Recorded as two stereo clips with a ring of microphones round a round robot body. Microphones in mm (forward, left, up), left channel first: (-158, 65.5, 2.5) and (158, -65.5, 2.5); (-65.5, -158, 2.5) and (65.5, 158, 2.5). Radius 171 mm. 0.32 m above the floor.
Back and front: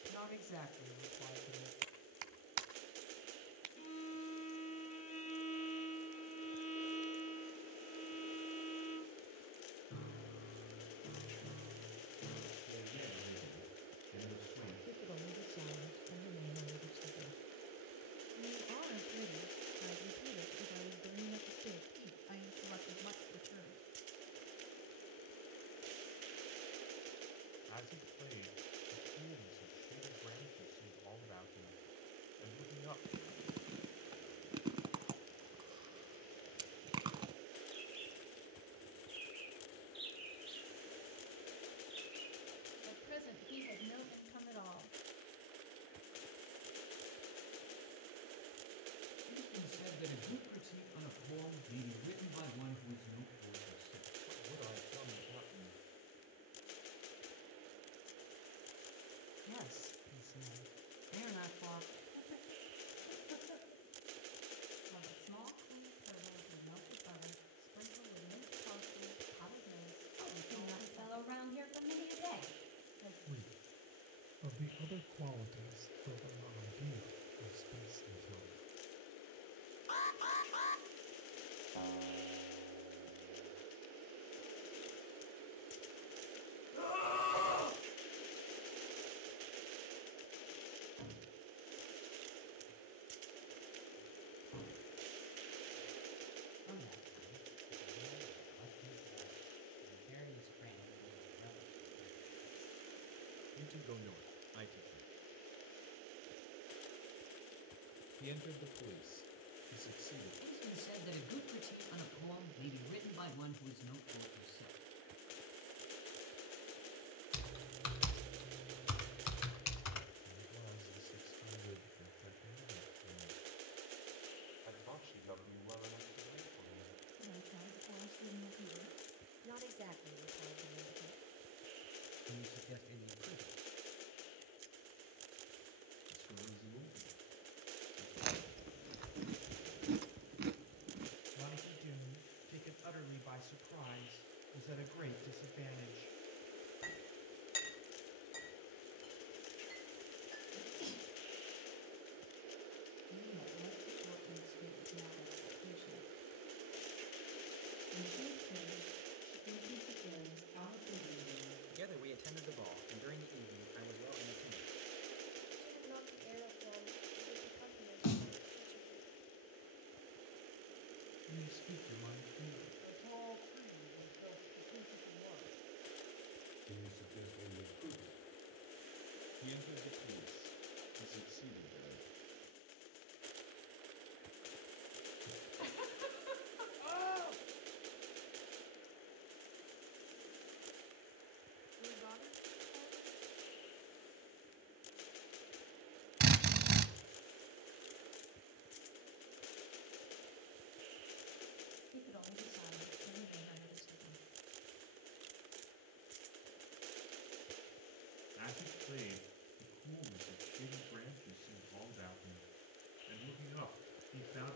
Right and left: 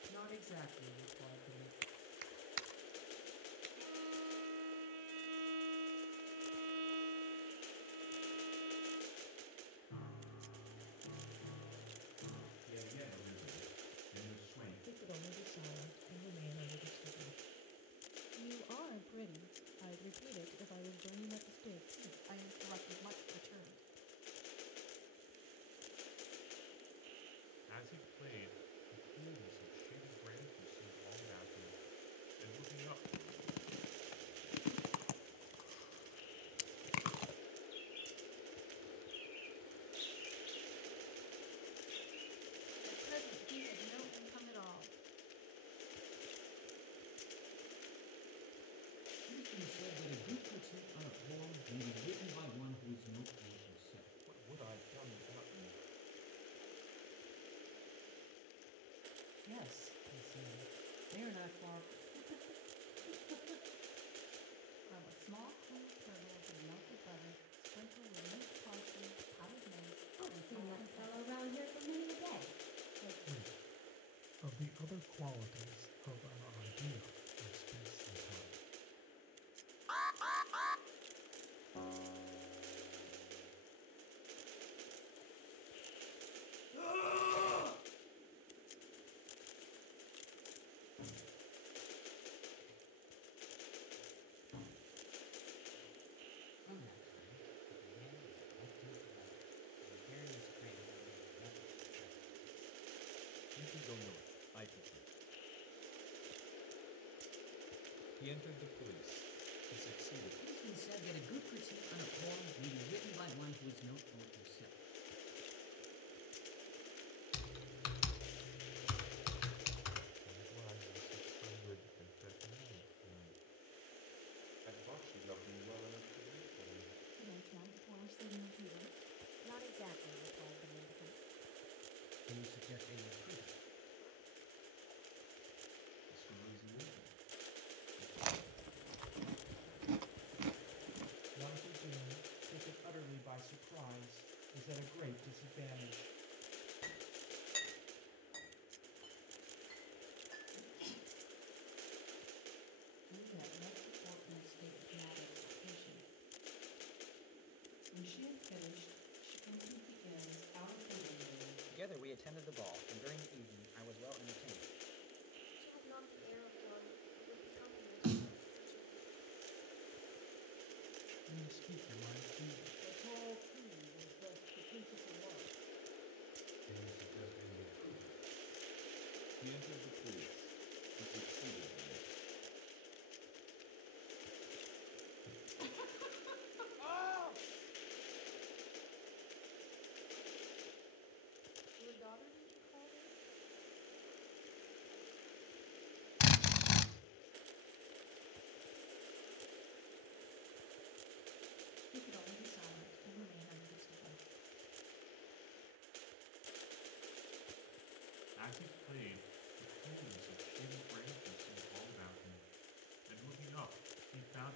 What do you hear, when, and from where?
0.1 s a woman speaking: 170° right, 3 m
1.8 s a clap: 10° left, 1.8 m
3.8 s a violin: 85° left, 1.5 m
9.9 s a piano: 155° right, 8 m
12.6 s a man speaking: 160° right, 4.5 m
14.9 s a woman speaking: 155° right, 1.0 m
18.4 s a woman speaking: 55° right, 1.0 m
22.0 s a woman speaking: 90° left, 3 m
27.7 s a man speaking: 130° right, 1.4 m
33.0 s chewing: 100° right, 0.7 m
37.7 s a bird: 115° right, 4 m
42.9 s a woman speaking: 150° right, 1.5 m
49.3 s a man speaking: 175° left, 4 m
54.3 s a man speaking: 25° left, 1.4 m
59.5 s a woman speaking: 135° left, 1.7 m
61.9 s laughter: 140° left, 7.5 m
64.9 s a woman speaking: 155° left, 8 m
70.2 s a woman speaking: 165° left, 7.5 m
73.3 s a man speaking: 15° right, 0.9 m
79.9 s an alarm: 150° left, 0.5 m
81.8 s a guitar: 170° left, 4 m
86.7 s a scream: straight behind, 3 m
91.0 s a cupboard door: 170° right, 8.5 m
96.7 s a man speaking: straight behind, 6.5 m
103.6 s a man speaking: 30° right, 1.0 m
108.2 s a man speaking: 155° right, 1.4 m
110.4 s a man speaking: 170° right, 3 m
117.3 s typing on a keyboard: 160° right, 1.6 m
120.2 s a man speaking: 170° left, 1.1 m
124.7 s a man speaking: 135° left, 9.5 m
127.2 s a woman speaking: 170° left, 8 m
129.4 s a woman speaking: 10° right, 1.1 m
132.3 s a man speaking: 120° left, 2 m
136.1 s a man speaking: 145° right, 4.5 m
138.2 s chewing: 40° left, 0.6 m
141.3 s a man speaking: 140° left, 5.5 m
146.8 s a clink: 160° left, 5.5 m
150.6 s a sneeze: 125° right, 7 m
153.1 s a woman speaking: 165° right, 10 m
157.9 s a woman speaking: 135° right, 7.5 m
161.7 s a man speaking: 25° right, 1.0 m
165.6 s a woman speaking: 75° right, 1.9 m
168.0 s a snare drum: 120° left, 1.3 m
171.3 s a man speaking: 165° right, 3 m
172.8 s a woman speaking: 145° left, 9 m
176.7 s a man speaking: 130° right, 6.5 m
179.4 s a man speaking: 165° left, 4 m
185.3 s a giggle: 170° left, 2.5 m
186.8 s a scream: 140° right, 2.5 m
191.8 s a woman speaking: 40° right, 1.5 m
196.2 s a drill: 85° right, 1.0 m
201.9 s a woman speaking: 165° left, 4 m
208.4 s a man speaking: 140° right, 3.5 m